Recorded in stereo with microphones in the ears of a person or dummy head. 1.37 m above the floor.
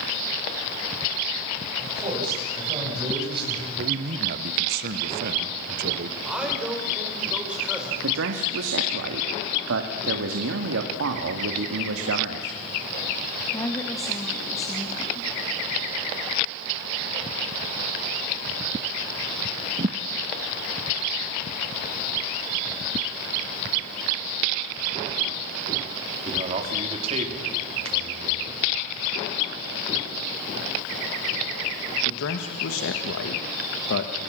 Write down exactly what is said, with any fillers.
But we need not be concerned with them until they... I don't think those cousins... The dress was set right, but there was nearly a quarrel with the English governess. Margaret was saying at the same time. Did not offer you the table. The dress was set right, but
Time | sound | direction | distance
1.8 | a man speaking | 30° right (ahead or behind) | 10 m
3.8 | a man speaking | 50° right (ahead or behind) | 1.4 m
6.2 | a man speaking | 5° right (ahead or behind) | 5.5 m
8.0 | a man speaking | 80° right | 2 m
13.5 | a woman speaking | 20° left (ahead or behind) | 2.5 m
19.8 | a thud | 25° right (ahead or behind) | 0.7 m
26.2 | a man speaking | 40° right (ahead or behind) | 4 m
32.0 | a man speaking | 75° left (ahead or behind) | 1.6 m